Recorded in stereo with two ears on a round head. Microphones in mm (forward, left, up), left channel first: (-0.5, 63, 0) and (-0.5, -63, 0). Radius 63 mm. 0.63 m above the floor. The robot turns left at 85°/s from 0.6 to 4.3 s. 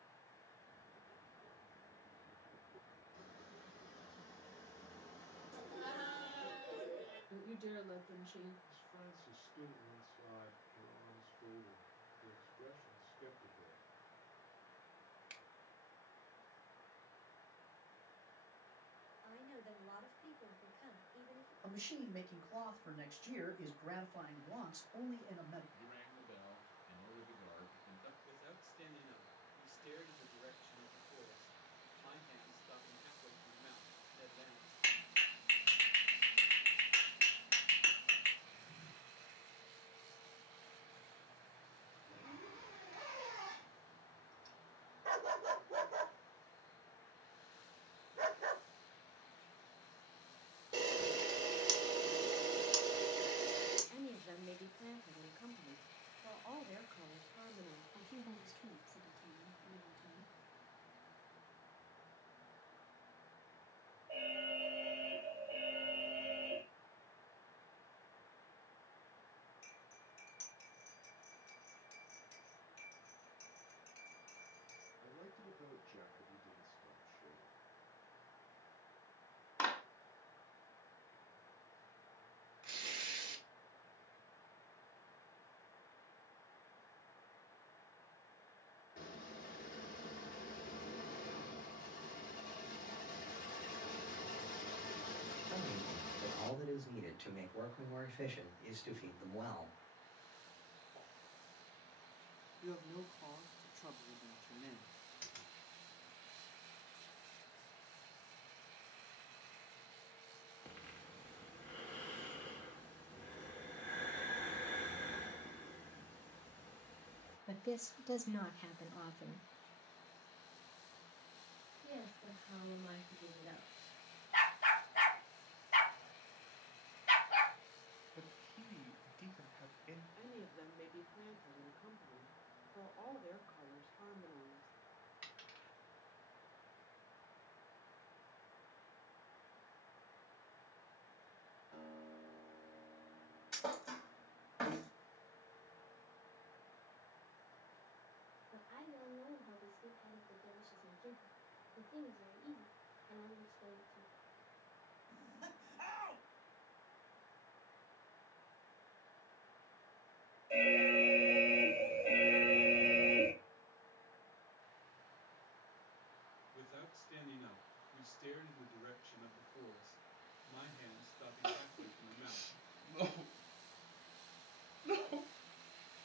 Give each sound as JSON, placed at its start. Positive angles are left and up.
{"t": 3.1, "sound": "a squeak", "azimuth_deg": 120, "distance_m": 1.2}
{"t": 5.5, "sound": "laughter", "side_deg": 5, "distance_m": 2.0}
{"t": 7.3, "sound": "a woman speaking", "side_deg": -35, "distance_m": 2.5}
{"t": 8.6, "sound": "a man speaking", "side_deg": 30, "distance_m": 1.7}
{"t": 15.3, "sound": "a finger snap", "side_deg": -10, "distance_m": 0.7}
{"t": 19.2, "sound": "a woman speaking", "side_deg": -15, "distance_m": 3.5}
{"t": 21.6, "sound": "a man speaking", "side_deg": -25, "distance_m": 3.0}
{"t": 25.7, "sound": "a man speaking", "side_deg": 65, "distance_m": 1.4}
{"t": 28.2, "sound": "a man speaking", "side_deg": -10, "distance_m": 3.0}
{"t": 34.8, "sound": "a clap", "side_deg": 15, "distance_m": 2.0}
{"t": 38.4, "sound": "a drawer", "side_deg": -15, "distance_m": 1.3}
{"t": 42.0, "sound": "a zipper", "side_deg": -30, "distance_m": 4.5}
{"t": 45.0, "sound": "a dog barking", "side_deg": -50, "distance_m": 0.6}
{"t": 50.7, "sound": "a camera shutter", "side_deg": -30, "distance_m": 1.2}
{"t": 53.9, "sound": "a woman speaking", "side_deg": -10, "distance_m": 0.7}
{"t": 57.9, "sound": "a woman speaking", "side_deg": -5, "distance_m": 1.3}
{"t": 64.1, "sound": "an alarm", "side_deg": -25, "distance_m": 2.5}
{"t": 69.6, "sound": "cutlery clinking", "side_deg": 45, "distance_m": 2.5}
{"t": 75.0, "sound": "a man speaking", "side_deg": -25, "distance_m": 3.5}
{"t": 79.6, "sound": "a clap", "side_deg": 10, "distance_m": 0.9}
{"t": 82.6, "sound": "tearing paper", "side_deg": -35, "distance_m": 1.0}
{"t": 89.0, "sound": "a squeak", "side_deg": 65, "distance_m": 0.8}
{"t": 95.5, "sound": "a man speaking", "side_deg": -5, "distance_m": 3.0}
{"t": 101.0, "sound": "a pop", "side_deg": -5, "distance_m": 4.0}
{"t": 102.6, "sound": "a man speaking", "side_deg": -5, "distance_m": 0.5}
{"t": 105.2, "sound": "a finger snap", "side_deg": 10, "distance_m": 4.0}
{"t": 110.7, "sound": "breathing", "side_deg": 15, "distance_m": 1.1}
{"t": 117.5, "sound": "a woman speaking", "side_deg": 20, "distance_m": 0.8}
{"t": 121.8, "sound": "a woman speaking", "side_deg": -25, "distance_m": 2.0}
{"t": 124.3, "sound": "a dog barking", "side_deg": 60, "distance_m": 0.9}
{"t": 128.2, "sound": "a man speaking", "side_deg": 5, "distance_m": 0.9}
{"t": 130.2, "sound": "a woman speaking", "side_deg": 10, "distance_m": 0.8}
{"t": 135.2, "sound": "a dropped coin", "side_deg": -15, "distance_m": 1.8}
{"t": 141.7, "sound": "a guitar", "side_deg": -15, "distance_m": 2.5}
{"t": 143.5, "sound": "a thud", "side_deg": 0, "distance_m": 1.5}
{"t": 148.5, "sound": "a woman speaking", "side_deg": -15, "distance_m": 2.5}
{"t": 155.1, "sound": "laughter", "side_deg": -30, "distance_m": 2.0}
{"t": 160.5, "sound": "an alarm", "side_deg": -40, "distance_m": 1.8}
{"t": 166.5, "sound": "a man speaking", "side_deg": 30, "distance_m": 2.5}
{"t": 171.4, "sound": "crying", "side_deg": -50, "distance_m": 0.9}